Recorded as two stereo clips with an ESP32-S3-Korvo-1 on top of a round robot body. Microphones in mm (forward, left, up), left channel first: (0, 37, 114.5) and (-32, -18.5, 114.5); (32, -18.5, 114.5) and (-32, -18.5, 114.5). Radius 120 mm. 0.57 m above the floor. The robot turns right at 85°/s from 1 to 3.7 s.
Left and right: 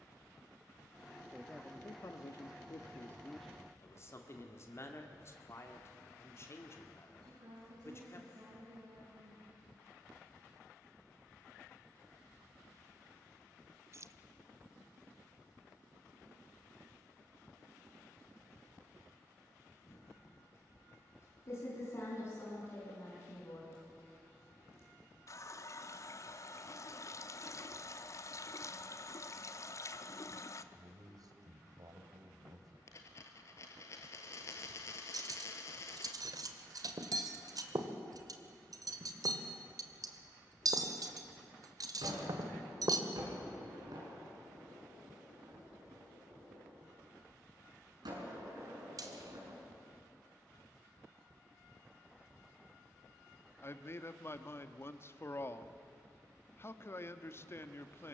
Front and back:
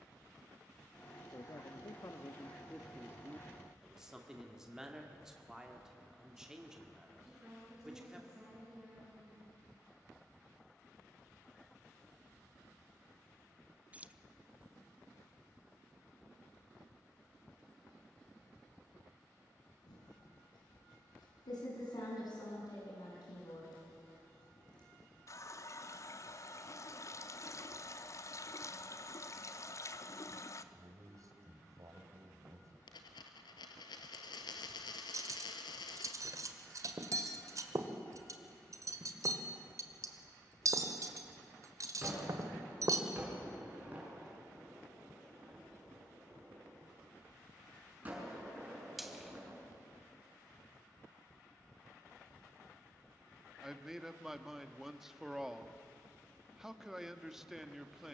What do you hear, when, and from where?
1.3 s a man speaking: 30° right, 1.1 m; by 3.7 s 170° left, 1.1 m
3.8 s a man speaking: 100° left, 2 m
7.2 s a woman speaking: 100° right, 9.5 m
13.9 s keys jangling: 115° right, 0.8 m
19.9 s typing on a keyboard: 10° left, 5.5 m
25.3 s a running tap: 30° left, 1.0 m
30.7 s a man speaking: 145° right, 3 m
32.9 s a dropped coin: 10° left, 1.1 m
35.1 s cutlery clinking: 145° right, 1.7 m
42.0 s a gunshot: 110° right, 6.5 m
49.0 s frying: 90° right, 2 m
53.6 s a man speaking: 100° left, 1.3 m